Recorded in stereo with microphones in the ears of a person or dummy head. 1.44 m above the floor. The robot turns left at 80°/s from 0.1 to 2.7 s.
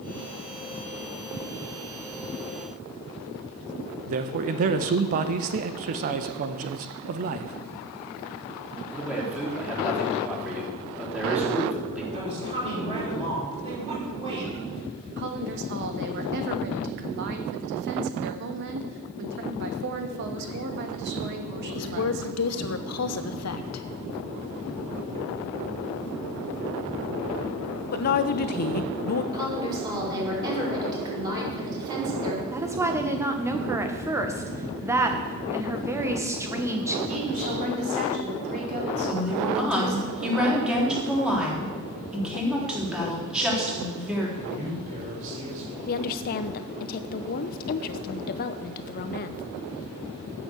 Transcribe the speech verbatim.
Therefore, in their soul bodies, they exercise a conscience of life. The way of food, I have nothing to offer you, but there is food. I was coming right along. They wouldn't wait. Hollanders all, they were ever ready to combine for the defense of their homeland when threatened by foreign foes or by the destroying ocean floods. This word produced a repulsive effect. But neither did he, nor Hollanders all, they were ever ready to combine for the defense of their homeland. That is why they did not know her at first. That and her very strange "He shall bring the statue with three goats." When they were gone, he ran again to the line and came up to the battle just when the very we understand them and take the warmest interest in the development of the romance.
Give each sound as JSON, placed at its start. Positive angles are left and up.
{"t": 4.1, "sound": "a man speaking", "side_deg": -45, "distance_m": 0.7}
{"t": 8.9, "sound": "a man speaking", "side_deg": 0, "distance_m": 4.0}
{"t": 12.1, "sound": "a woman speaking", "side_deg": -25, "distance_m": 6.0}
{"t": 15.2, "sound": "a woman speaking", "side_deg": -60, "distance_m": 1.6}
{"t": 21.8, "sound": "a woman speaking", "side_deg": 75, "distance_m": 1.2}
{"t": 27.9, "sound": "a woman speaking", "side_deg": 45, "distance_m": 0.8}
{"t": 29.3, "sound": "a woman speaking", "side_deg": -10, "distance_m": 5.0}
{"t": 32.5, "sound": "a woman speaking", "side_deg": -20, "distance_m": 1.4}
{"t": 37.1, "sound": "a woman speaking", "side_deg": -50, "distance_m": 3.0}
{"t": 39.1, "sound": "a woman speaking", "side_deg": 5, "distance_m": 3.5}
{"t": 44.4, "sound": "a man speaking", "side_deg": -35, "distance_m": 6.0}
{"t": 45.9, "sound": "a woman speaking", "side_deg": 55, "distance_m": 0.7}